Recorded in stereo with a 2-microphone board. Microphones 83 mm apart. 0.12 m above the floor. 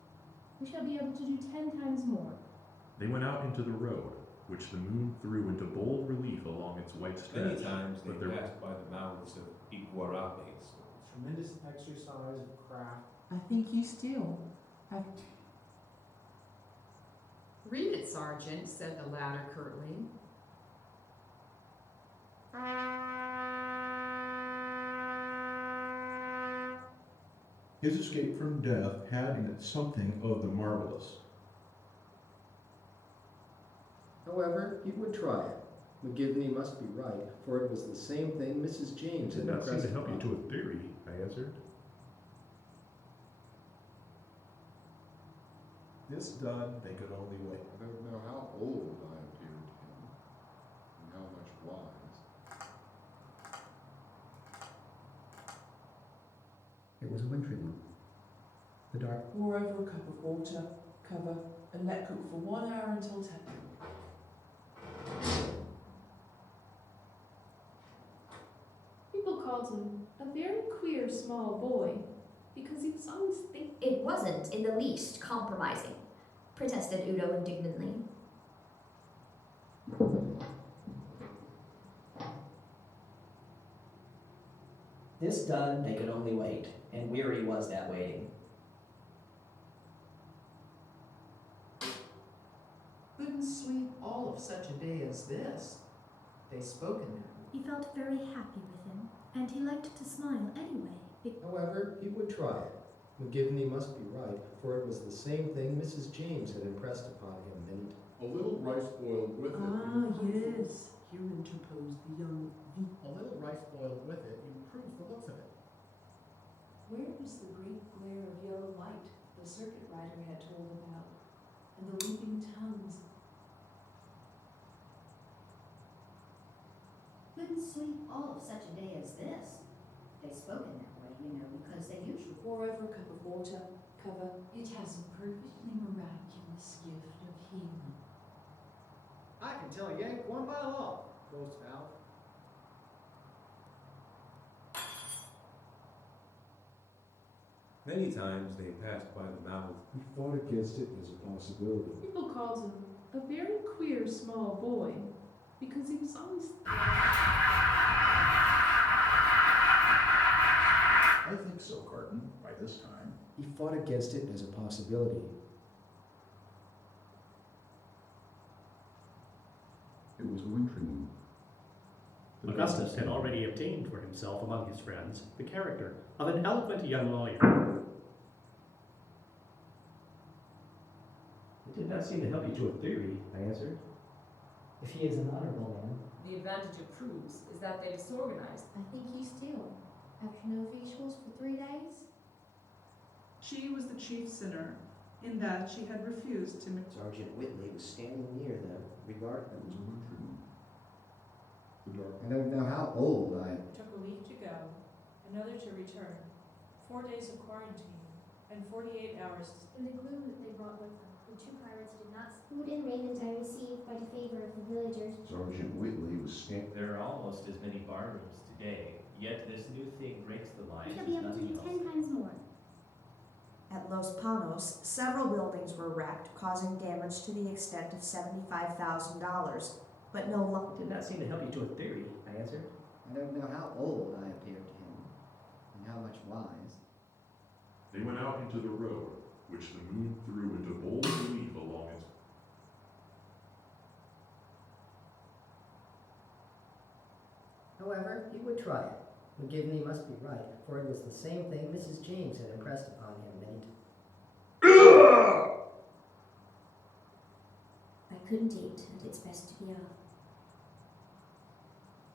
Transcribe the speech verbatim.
We shall be able to do ten times more. They went out into the road, which the moon threw into bold relief along its white stretch. Many times they passed by the mouths of iguarapes. Tremendous exercise of craft. I think you still have to... Read it, Sergeant, said the latter curtly. His escape from death had in it something of the marvelous. However, he would try it. McGivney must be right, for it was the same thing Missus James had not seem to help you to a theory, I answered. This done, they could only wait. I don't know how old I appeared to him, and how much wise. It was a wintry one. The dark. Pour over a cup of water, cover, and let cook for one hour until ten. People called him a very queer small boy because he was always thinking. It wasn't in the least compromising, protested Udo indignantly. This done, they could only wait, and weary was that waiting. Couldn't sleep all of such a day as this. They spoke in there. He felt very happy with him, and he liked to smile anyway. It... However, he would try it. McGivney must be right, for it was the same thing Missus James had impressed upon him many times. A little rice boiled with it. Ah, yes. Here interposed the young V. A little rice boiled with it improves the looks of it. Where was the great glare of yellow light the circuit rider had told about, and the leaping tongues? Couldn't sleep all of such a day as this. They spoke in that way, you know, because they usually pour over a cup of water, cover. It has a perfectly miraculous gift of healing. I can tell Yank one mile off, boasts Al. Many times they passed by the mouth. He fought against it as a possibility. People called him a very queer small boy because he was always... I think so, Carton, by this time. He fought against it as a possibility. It was a wintry moon. Augustus had already obtained for himself among his friends the character of an eloquent young lawyer. It did not seem to help you to a theory, I answered. If he is an honorable man. The advantage it proves is that they disorganized. I think you still, after no visuals for three days. She was the chief sinner, in that she had refused to... Sergeant Whitley was standing near them, regarding them. It was a wintry moon. The dark. I don't know how old I... It took a week to go, another to return, four days of quarantine, and forty-eight hours. In the gloom that they brought with them, the two pirates did not... Food and raiment I received by the favor of the villagers. Sergeant Whitley was standing... There are almost as many barrooms today, yet this new thing breaks the lines. We shall be able to do ten times more. At Los Panos, several buildings were wrecked, causing damage to the extent of seventy-five thousand dollars. But no luck. Did not seem to help you to a theory, I answered. I don't know how old I appeared to him, and how much wise. They went out into the road, which the moon threw into bold relief along its... However, he would try it. McGivney must be right, for it was the same thing Missus James had impressed upon him many times. I couldn't eat, and it's best to be off.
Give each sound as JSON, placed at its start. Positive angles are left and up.
{"t": 0.6, "sound": "a woman speaking", "side_deg": -40, "distance_m": 2.5}
{"t": 3.0, "sound": "a man speaking", "side_deg": 30, "distance_m": 1.4}
{"t": 7.3, "sound": "a man speaking", "side_deg": 5, "distance_m": 2.5}
{"t": 10.9, "sound": "a man speaking", "side_deg": -55, "distance_m": 2.0}
{"t": 13.3, "sound": "a woman speaking", "side_deg": 35, "distance_m": 1.3}
{"t": 15.2, "sound": "whispering", "side_deg": 25, "distance_m": 3.5}
{"t": 17.6, "sound": "a woman speaking", "side_deg": 20, "distance_m": 1.1}
{"t": 22.5, "sound": "a trumpet", "side_deg": -35, "distance_m": 0.8}
{"t": 27.8, "sound": "a man speaking", "side_deg": 45, "distance_m": 1.8}
{"t": 34.3, "sound": "a man speaking", "side_deg": -10, "distance_m": 1.2}
{"t": 39.2, "sound": "a man speaking", "side_deg": 20, "distance_m": 1.1}
{"t": 46.1, "sound": "a man speaking", "side_deg": 30, "distance_m": 1.3}
{"t": 47.7, "sound": "a man speaking", "side_deg": -15, "distance_m": 1.2}
{"t": 52.5, "sound": "tapping", "side_deg": -25, "distance_m": 1.6}
{"t": 57.0, "sound": "a man speaking", "side_deg": 10, "distance_m": 1.2}
{"t": 59.3, "sound": "a woman speaking", "side_deg": -30, "distance_m": 1.9}
{"t": 63.5, "sound": "a rattle", "side_deg": 10, "distance_m": 3.0}
{"t": 69.1, "sound": "a woman speaking", "side_deg": 30, "distance_m": 2.5}
{"t": 73.8, "sound": "a woman speaking", "side_deg": -5, "distance_m": 1.4}
{"t": 79.9, "sound": "a crack", "side_deg": -10, "distance_m": 2.5}
{"t": 85.2, "sound": "a man speaking", "side_deg": -20, "distance_m": 3.0}
{"t": 91.8, "sound": "a snare drum", "side_deg": 10, "distance_m": 3.5}
{"t": 93.2, "sound": "a woman speaking", "side_deg": -40, "distance_m": 2.0}
{"t": 97.5, "sound": "a woman speaking", "side_deg": 0, "distance_m": 1.7}
{"t": 101.4, "sound": "a man speaking", "side_deg": -40, "distance_m": 1.9}
{"t": 108.2, "sound": "a man speaking", "side_deg": -30, "distance_m": 1.8}
{"t": 109.5, "sound": "a woman speaking", "side_deg": -20, "distance_m": 1.5}
{"t": 113.0, "sound": "a man speaking", "side_deg": 15, "distance_m": 1.3}
{"t": 116.9, "sound": "a woman speaking", "side_deg": 5, "distance_m": 3.0}
{"t": 122.0, "sound": "chewing", "side_deg": -5, "distance_m": 0.7}
{"t": 127.4, "sound": "a woman speaking", "side_deg": 5, "distance_m": 3.0}
{"t": 132.4, "sound": "a woman speaking", "side_deg": 30, "distance_m": 2.5}
{"t": 134.5, "sound": "a woman speaking", "side_deg": 20, "distance_m": 3.0}
{"t": 139.4, "sound": "a man speaking", "side_deg": -20, "distance_m": 1.6}
{"t": 144.7, "sound": "cutlery clinking", "side_deg": 30, "distance_m": 2.0}
{"t": 147.8, "sound": "a man speaking", "side_deg": 35, "distance_m": 1.4}
{"t": 149.9, "sound": "a man speaking", "side_deg": 35, "distance_m": 2.5}
{"t": 152.0, "sound": "a woman speaking", "side_deg": -10, "distance_m": 2.0}
{"t": 156.7, "sound": "an alarm", "side_deg": 20, "distance_m": 3.5}
{"t": 161.2, "sound": "a man speaking", "side_deg": -30, "distance_m": 2.0}
{"t": 163.4, "sound": "a man speaking", "side_deg": 0, "distance_m": 1.5}
{"t": 170.2, "sound": "a man speaking", "side_deg": -20, "distance_m": 1.5}
{"t": 172.5, "sound": "a man speaking", "side_deg": 25, "distance_m": 1.2}
{"t": 177.4, "sound": "an explosion", "side_deg": -30, "distance_m": 0.5}
{"t": 181.7, "sound": "a man speaking", "side_deg": 50, "distance_m": 3.5}
{"t": 184.8, "sound": "a man speaking", "side_deg": -40, "distance_m": 3.0}
{"t": 186.2, "sound": "a woman speaking", "side_deg": 35, "distance_m": 1.3}
{"t": 188.7, "sound": "a woman speaking", "side_deg": 35, "distance_m": 2.0}
{"t": 193.4, "sound": "a woman speaking", "side_deg": 15, "distance_m": 1.6}
{"t": 196.9, "sound": "a man speaking", "side_deg": 5, "distance_m": 2.0}
{"t": 199.5, "sound": "a man speaking", "side_deg": 0, "distance_m": 2.5}
{"t": 202.2, "sound": "a man speaking", "side_deg": 30, "distance_m": 1.6}
{"t": 203.7, "sound": "a woman speaking", "side_deg": -30, "distance_m": 2.5}
{"t": 209.7, "sound": "a woman speaking", "side_deg": 35, "distance_m": 3.5}
{"t": 212.5, "sound": "a woman speaking", "side_deg": -20, "distance_m": 2.0}
{"t": 215.2, "sound": "a man speaking", "side_deg": 35, "distance_m": 2.5}
{"t": 216.7, "sound": "a man speaking", "side_deg": -50, "distance_m": 2.0}
{"t": 220.8, "sound": "a woman speaking", "side_deg": -20, "distance_m": 1.2}
{"t": 223.7, "sound": "a woman speaking", "side_deg": -30, "distance_m": 1.3}
{"t": 230.7, "sound": "a man speaking", "side_deg": -40, "distance_m": 1.6}
{"t": 233.1, "sound": "a man speaking", "side_deg": -15, "distance_m": 1.2}
{"t": 237.9, "sound": "a man speaking", "side_deg": -10, "distance_m": 1.9}
{"t": 241.0, "sound": "a snare drum", "side_deg": -60, "distance_m": 1.9}
{"t": 247.8, "sound": "a man speaking", "side_deg": 20, "distance_m": 1.4}
{"t": 254.6, "sound": "a scream", "side_deg": -15, "distance_m": 1.3}
{"t": 258.1, "sound": "a woman speaking", "side_deg": 40, "distance_m": 2.5}